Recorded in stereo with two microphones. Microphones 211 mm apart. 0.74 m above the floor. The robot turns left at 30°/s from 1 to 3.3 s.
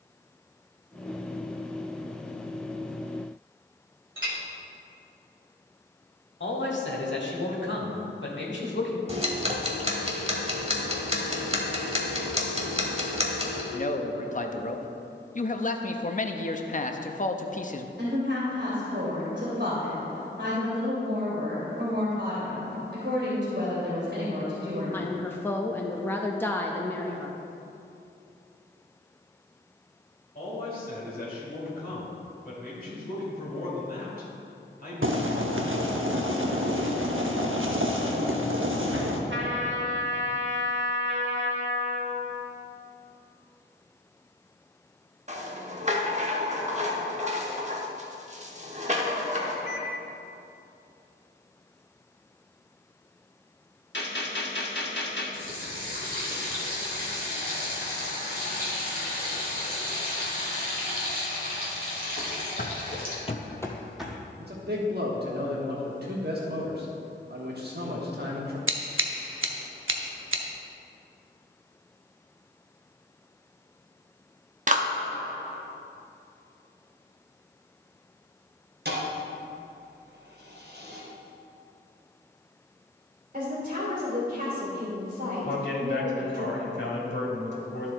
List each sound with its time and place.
4.2 s a clink: 85° right, 1.9 m
6.4 s a man speaking: 65° left (ahead or behind), 1.5 m
9.1 s ticking: 30° right (ahead or behind), 1.1 m
13.7 s a man speaking: 40° left (ahead or behind), 0.5 m
18.0 s a woman speaking: 60° right (ahead or behind), 2.5 m
24.9 s a woman speaking: 10° left (ahead or behind), 0.5 m
30.4 s a man speaking: 45° left (ahead or behind), 3 m
35.0 s boiling: 85° right, 0.8 m
39.3 s a trumpet: 70° right (ahead or behind), 0.9 m
45.3 s a rattle: 35° right (ahead or behind), 1.0 m
49.7 s a microwave: 70° right (ahead or behind), 2.5 m
53.9 s a gunshot: 60° left (ahead or behind), 1.6 m
55.3 s a running tap: 45° right (ahead or behind), 2 m
62.2 s running footsteps: 40° left (ahead or behind), 1.8 m; by 64.2 s 5° right (ahead or behind), 1.6 m
64.4 s a man speaking: 55° right (ahead or behind), 1.2 m
68.7 s scissors: 85° right, 0.7 m
74.7 s a clap: 40° right (ahead or behind), 0.8 m
78.8 s a thud: 55° right (ahead or behind), 2.5 m
83.3 s a woman speaking: 40° right (ahead or behind), 3 m
85.5 s a man speaking: 60° left (ahead or behind), 2 m